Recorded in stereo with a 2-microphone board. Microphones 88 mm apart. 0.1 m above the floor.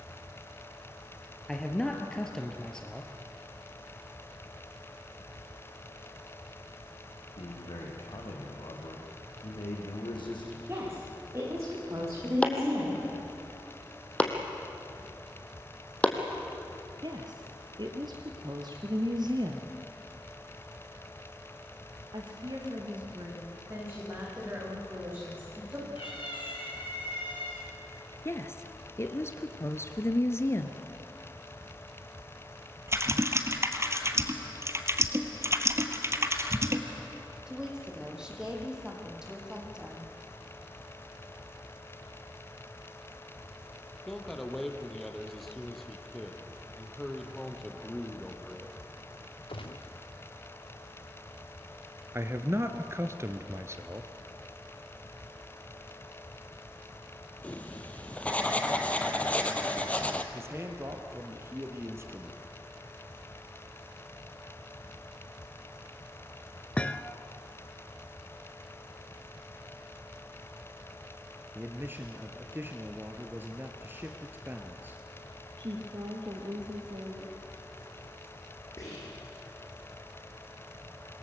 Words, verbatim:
I have not accustomed myself. Seems very kind, Barbara. You made no resistance. Yes, it was too close to the museum. Yes, it was too close to the museum. As Theodore whispered, then she laughed at her own foolishness and took... Yes, it was proposed for the museum. Two weeks ago, she gave me something to reflect on. Phil got away from the others as soon as he could and hurried home to brood over it. I have not accustomed myself. His hand dropped from the key of the instrument. The admission of additional water was enough to shift its balance. She frowned and easily forward.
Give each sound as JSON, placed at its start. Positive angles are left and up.
{"t": 1.5, "sound": "a man speaking", "side_deg": 5, "distance_m": 1.8}
{"t": 7.4, "sound": "a man speaking", "side_deg": 65, "distance_m": 6.5}
{"t": 10.7, "sound": "a woman speaking", "side_deg": -30, "distance_m": 8.5}
{"t": 12.4, "sound": "chopping", "side_deg": 15, "distance_m": 2.0}
{"t": 17.0, "sound": "a woman speaking", "side_deg": -55, "distance_m": 2.0}
{"t": 22.1, "sound": "a woman speaking", "side_deg": -55, "distance_m": 5.5}
{"t": 23.7, "sound": "a woman speaking", "side_deg": -25, "distance_m": 9.5}
{"t": 25.9, "sound": "a cat meowing", "side_deg": 70, "distance_m": 6.0}
{"t": 28.2, "sound": "a woman speaking", "side_deg": 30, "distance_m": 1.4}
{"t": 32.9, "sound": "typing on a keyboard", "side_deg": -30, "distance_m": 1.5}
{"t": 37.5, "sound": "a woman speaking", "side_deg": -10, "distance_m": 4.5}
{"t": 44.1, "sound": "a man speaking", "side_deg": 0, "distance_m": 3.0}
{"t": 49.5, "sound": "a gunshot", "side_deg": 80, "distance_m": 2.0}
{"t": 52.1, "sound": "a man speaking", "side_deg": -30, "distance_m": 1.2}
{"t": 57.4, "sound": "writing", "side_deg": 15, "distance_m": 1.5}
{"t": 60.3, "sound": "a man speaking", "side_deg": -30, "distance_m": 2.5}
{"t": 66.8, "sound": "a thud", "side_deg": 15, "distance_m": 0.7}
{"t": 71.5, "sound": "a man speaking", "side_deg": -25, "distance_m": 1.5}
{"t": 75.6, "sound": "a woman speaking", "side_deg": -60, "distance_m": 2.5}
{"t": 78.8, "sound": "whispering", "side_deg": 35, "distance_m": 6.0}